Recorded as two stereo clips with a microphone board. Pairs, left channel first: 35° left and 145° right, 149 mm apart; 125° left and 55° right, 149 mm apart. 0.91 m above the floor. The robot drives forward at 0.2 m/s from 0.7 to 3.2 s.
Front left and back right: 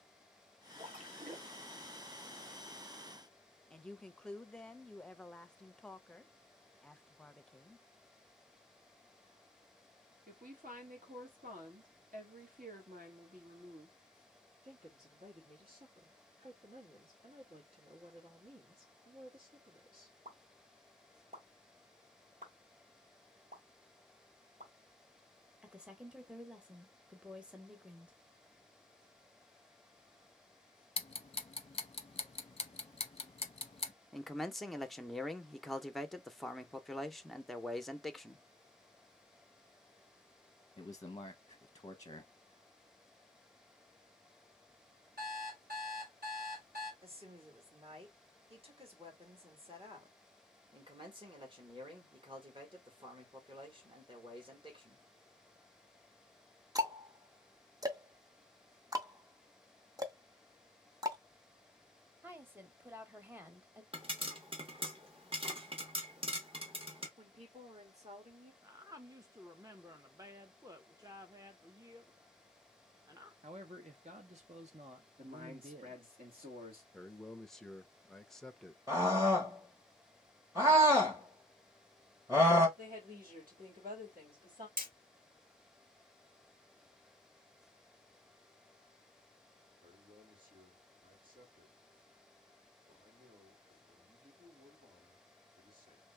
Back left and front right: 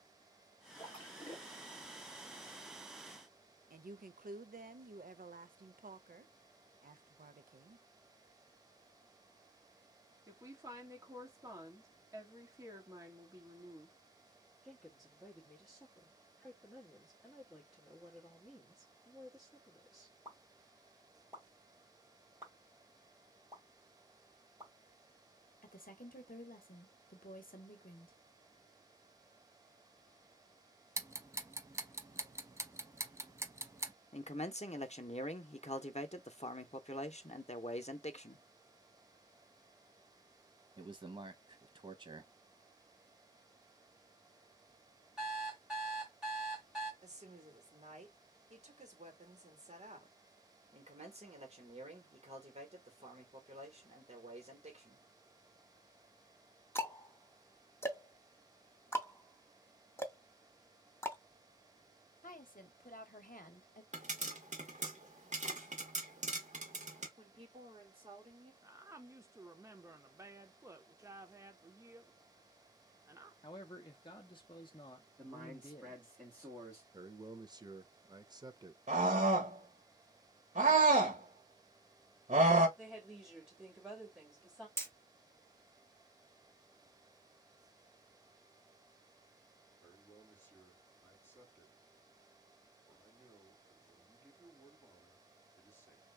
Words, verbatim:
And you conclude then, you everlasting talker? Asked Barbicane. If we find they correspond, every fear of mine will be removed. Jenkins invited me to supper, pipe and onions, and I'd like to know what it all means, and where the slipper is. At the second or third lesson, the boys suddenly grinned. In commencing electioneering, he cultivated the farming population and their ways and diction. It was the mark of torture. As soon as it was night, he took his weapons and set out. In commencing electioneering, he cultivated the farming population and their ways and diction. Hyacinth put out her hand and... When people were insulting you? I'm used to remembering a bad foot, which I've had for years. And I... However, if God dispose not, the mind spreads and soars. Very well, monsieur. I accept it. Ah! Ah! Ah! They had leisure to think of other things besides... Very well, monsieur. I accept it. For I know that when you give your word of honor, it is safe.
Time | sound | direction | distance
0.8 | a splash | straight behind | 1.2 m
3.7 | a woman speaking | 50° right | 0.5 m
10.3 | a woman speaking | 125° right | 1.6 m
14.6 | a woman speaking | 145° right | 1.6 m
20.2 | a pop | 125° right | 2 m
25.6 | a woman speaking | 130° left | 0.7 m
31.0 | ticking | 10° left | 0.6 m
34.1 | a man speaking | 125° left | 0.6 m
40.8 | a man speaking | 20° right | 0.7 m
45.2 | an alarm clock | 140° right | 1.7 m
47.0 | a woman speaking | 95° right | 1.6 m
50.7 | a man speaking | 95° right | 1.6 m
56.8 | ticking | straight behind | 0.6 m
62.2 | a woman speaking | 140° left | 0.8 m
63.9 | a pop | 90° right | 1.1 m
67.2 | a woman speaking | 105° right | 1.9 m
68.6 | a woman speaking | 105° right | 0.6 m
73.4 | a man speaking | straight behind | 0.5 m
75.2 | a man speaking | 135° right | 1.5 m
76.9 | a man speaking | 50° right | 0.6 m
78.9 | a scream | 80° right | 1.4 m
82.8 | a woman speaking | 140° right | 2.5 m
84.8 | hammering | 165° right | 2 m
89.8 | a man speaking | 160° right | 2.5 m